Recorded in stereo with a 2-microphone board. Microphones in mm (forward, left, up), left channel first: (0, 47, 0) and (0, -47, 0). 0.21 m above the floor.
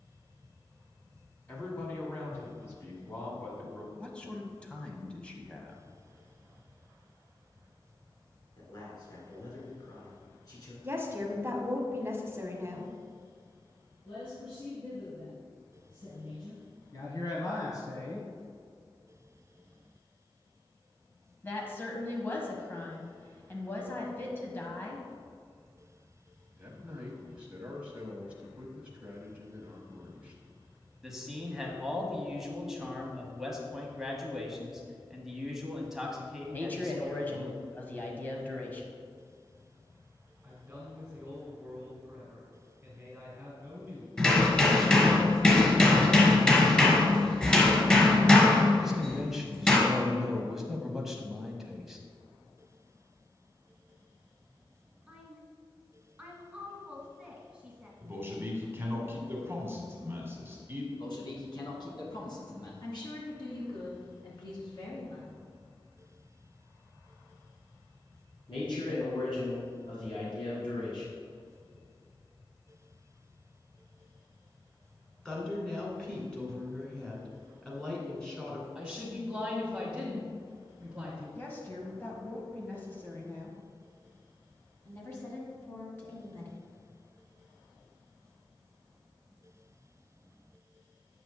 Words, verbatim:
Everybody around him was being robbed by the group. What sort of time did she have? At last, after another cry, she took... Yes, dear, but that won't be necessary now. Let us proceed thither, then, said the Major. Got here at last, eh? That certainly was a crime. And was I fit to die? That night, we set ourselves to put the stratagem in operation. The scene had all the usual charm of West Point graduations and the usual intoxicating nature and origin of the idea of duration. I've done with the old world forever, and may I have no new. This convention, as you all know, was never much to my taste. I'm... I'm awful sick, she said. The Bolsheviki cannot keep their promises to the masses. Even Bolsheviki cannot keep their promises to the masses. I'm sure it would do you good and please us very much. Nature and origin of the idea of duration. Thunder now peeped over her head, and lightning shot up. I should be blind if I didn't, replied the... Yes, dear, but that won't be necessary now. I never said it before to anybody.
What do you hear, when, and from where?
1.5 s a man speaking: 25° left (ahead or behind), 1.9 m
4.0 s a man speaking: 10° left (ahead or behind), 0.9 m
8.6 s a man speaking: 45° left (ahead or behind), 3 m
10.8 s a woman speaking: 25° right (ahead or behind), 1.1 m
14.1 s a woman speaking: 60° left (ahead or behind), 2.5 m
16.9 s a man speaking: 40° left (ahead or behind), 1.2 m
21.4 s a woman speaking: 25° left (ahead or behind), 1.1 m
26.6 s a man speaking: 15° right (ahead or behind), 1.0 m
31.0 s a man speaking: 5° right (ahead or behind), 1.2 m
36.5 s a man speaking: 20° left (ahead or behind), 0.9 m
40.4 s a man speaking: 10° right (ahead or behind), 1.5 m
44.2 s hammering: 10° left (ahead or behind), 1.5 m
48.8 s a man speaking: 5° right (ahead or behind), 1.0 m
55.1 s a woman speaking: 10° right (ahead or behind), 1.6 m
58.0 s a man speaking: 25° right (ahead or behind), 1.4 m
60.9 s a man speaking: 50° left (ahead or behind), 2.0 m
62.8 s a woman speaking: 50° left (ahead or behind), 2.5 m
68.5 s a man speaking: 65° left (ahead or behind), 2 m
75.2 s a woman speaking: 5° left (ahead or behind), 2 m
78.8 s a woman speaking: 5° right (ahead or behind), 1.3 m
81.3 s a woman speaking: 20° left (ahead or behind), 1.3 m
84.8 s a woman speaking: 30° left (ahead or behind), 2 m